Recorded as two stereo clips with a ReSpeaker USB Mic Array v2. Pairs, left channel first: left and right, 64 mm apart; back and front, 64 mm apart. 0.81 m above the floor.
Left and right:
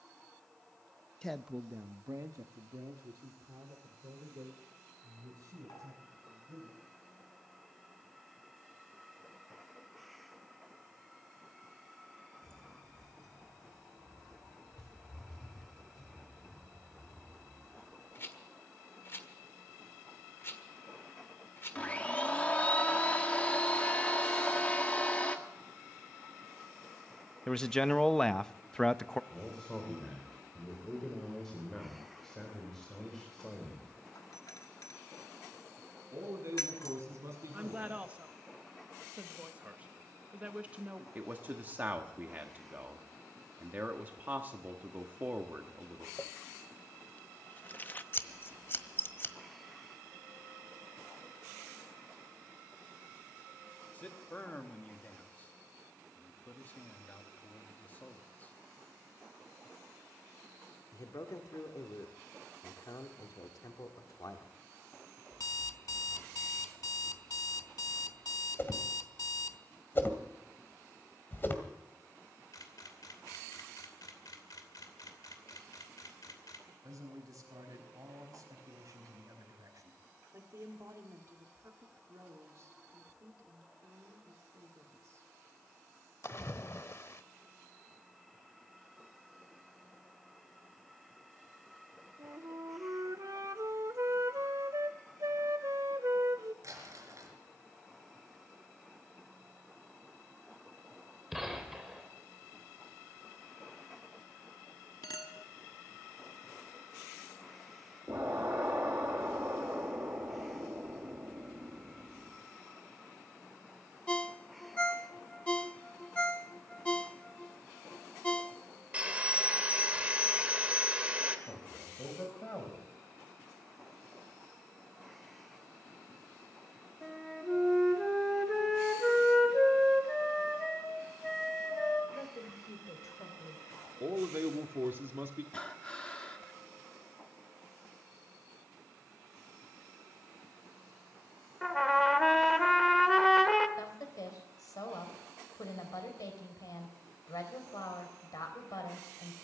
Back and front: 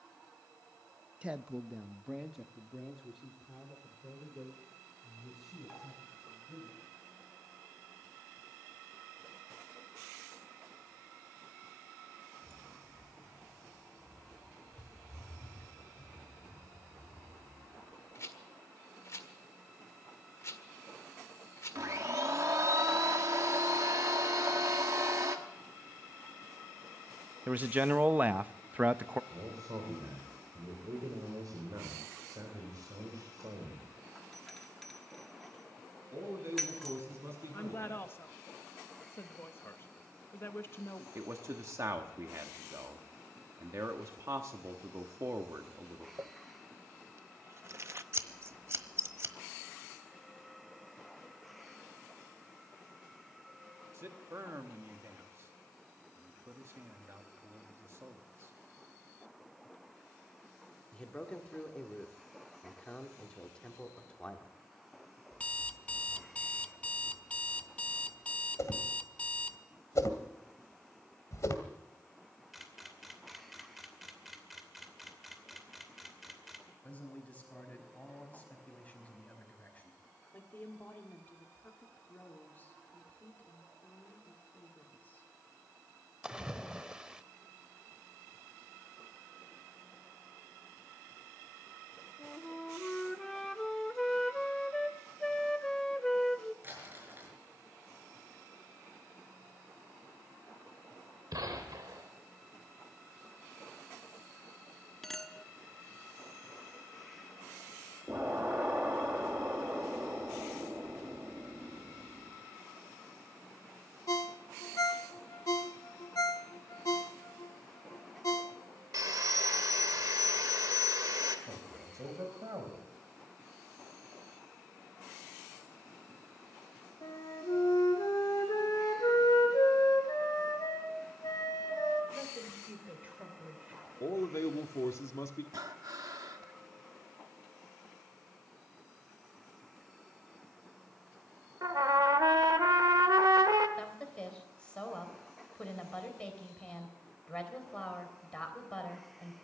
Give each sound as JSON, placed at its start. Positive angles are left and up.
{"t": 1.2, "sound": "a man speaking", "azimuth_deg": 35, "distance_m": 0.5}
{"t": 5.7, "sound": "a pop", "azimuth_deg": 90, "distance_m": 7.5}
{"t": 12.4, "sound": "footsteps", "azimuth_deg": 100, "distance_m": 3.0}
{"t": 18.1, "sound": "a rattle", "azimuth_deg": 140, "distance_m": 1.6}
{"t": 21.8, "sound": "a blender", "azimuth_deg": 25, "distance_m": 1.5}
{"t": 27.5, "sound": "a man speaking", "azimuth_deg": 20, "distance_m": 0.5}
{"t": 29.3, "sound": "a man speaking", "azimuth_deg": 5, "distance_m": 4.0}
{"t": 34.1, "sound": "a doorbell", "azimuth_deg": 95, "distance_m": 1.9}
{"t": 36.1, "sound": "a man speaking", "azimuth_deg": -50, "distance_m": 7.0}
{"t": 37.5, "sound": "a woman speaking", "azimuth_deg": -150, "distance_m": 1.2}
{"t": 41.1, "sound": "a man speaking", "azimuth_deg": -35, "distance_m": 1.3}
{"t": 46.2, "sound": "crumpling", "azimuth_deg": 35, "distance_m": 0.6}
{"t": 48.1, "sound": "scissors", "azimuth_deg": 40, "distance_m": 1.2}
{"t": 53.9, "sound": "a man speaking", "azimuth_deg": 35, "distance_m": 1.7}
{"t": 60.9, "sound": "a man speaking", "azimuth_deg": 105, "distance_m": 1.6}
{"t": 65.3, "sound": "an alarm clock", "azimuth_deg": 110, "distance_m": 0.8}
{"t": 68.6, "sound": "a whoosh", "azimuth_deg": 145, "distance_m": 2.0}
{"t": 72.5, "sound": "a camera shutter", "azimuth_deg": 85, "distance_m": 2.5}
{"t": 76.8, "sound": "a man speaking", "azimuth_deg": -115, "distance_m": 5.0}
{"t": 80.3, "sound": "a woman speaking", "azimuth_deg": -120, "distance_m": 2.5}
{"t": 86.2, "sound": "a splash", "azimuth_deg": 70, "distance_m": 0.7}
{"t": 92.2, "sound": "a flute", "azimuth_deg": -100, "distance_m": 0.7}
{"t": 96.6, "sound": "crumpling", "azimuth_deg": -55, "distance_m": 5.0}
{"t": 101.3, "sound": "a gunshot", "azimuth_deg": -5, "distance_m": 3.0}
{"t": 105.0, "sound": "a clink", "azimuth_deg": 95, "distance_m": 1.2}
{"t": 108.1, "sound": "an explosion", "azimuth_deg": -50, "distance_m": 1.8}
{"t": 114.1, "sound": "a ringtone", "azimuth_deg": 160, "distance_m": 0.8}
{"t": 118.9, "sound": "sawing", "azimuth_deg": -20, "distance_m": 2.0}
{"t": 121.5, "sound": "a man speaking", "azimuth_deg": 30, "distance_m": 4.5}
{"t": 127.0, "sound": "a flute", "azimuth_deg": 175, "distance_m": 3.5}
{"t": 132.1, "sound": "a woman speaking", "azimuth_deg": 65, "distance_m": 2.5}
{"t": 134.0, "sound": "a man speaking", "azimuth_deg": -145, "distance_m": 1.4}
{"t": 135.5, "sound": "breathing", "azimuth_deg": 15, "distance_m": 1.0}
{"t": 141.6, "sound": "a trumpet", "azimuth_deg": 0, "distance_m": 1.3}
{"t": 143.8, "sound": "a woman speaking", "azimuth_deg": 105, "distance_m": 3.5}